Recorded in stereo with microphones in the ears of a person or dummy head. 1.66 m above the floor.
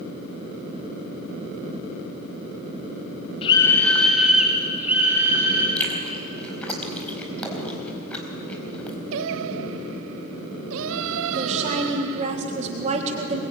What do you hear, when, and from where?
3.4 s a scream: 30° left (ahead or behind), 0.9 m; by 5.7 s 10° right (ahead or behind), 4 m
5.8 s chewing: 5° left (ahead or behind), 4 m
9.1 s singing: 75° right (ahead or behind), 0.5 m
11.3 s a woman speaking: 35° right (ahead or behind), 1.8 m